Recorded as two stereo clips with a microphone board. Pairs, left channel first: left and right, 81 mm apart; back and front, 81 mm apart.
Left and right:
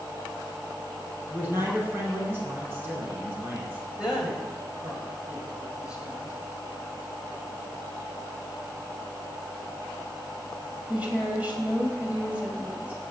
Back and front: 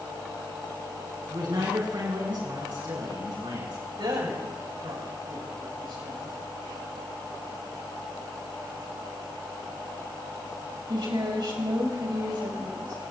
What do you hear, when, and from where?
1.3 s a man speaking: 30° right, 7 m; by 3.8 s 20° right, 7.5 m
4.0 s a woman speaking: 15° right, 6 m
10.9 s a woman speaking: 15° right, 5 m